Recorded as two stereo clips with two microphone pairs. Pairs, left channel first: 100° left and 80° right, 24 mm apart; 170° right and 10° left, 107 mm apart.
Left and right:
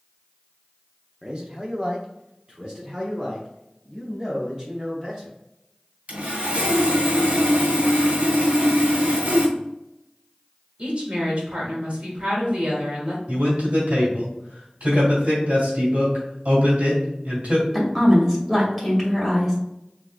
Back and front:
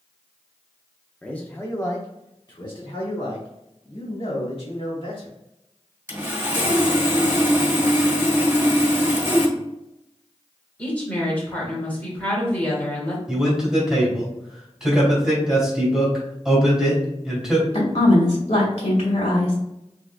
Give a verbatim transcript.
Phrase it how you like, twist it how you like, you know that you know better. Each marriage partner must be proud of the other and let... He went to the table, took up a thick, dusty book, opened it, and took... An ominous light came to her eyes.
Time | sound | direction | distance
1.2 | a man speaking | 100° right | 0.7 m
6.1 | sawing | 60° right | 2 m
10.8 | a woman speaking | 95° right | 2.5 m
13.3 | a man speaking | 75° right | 2 m
17.7 | a woman speaking | 165° right | 2 m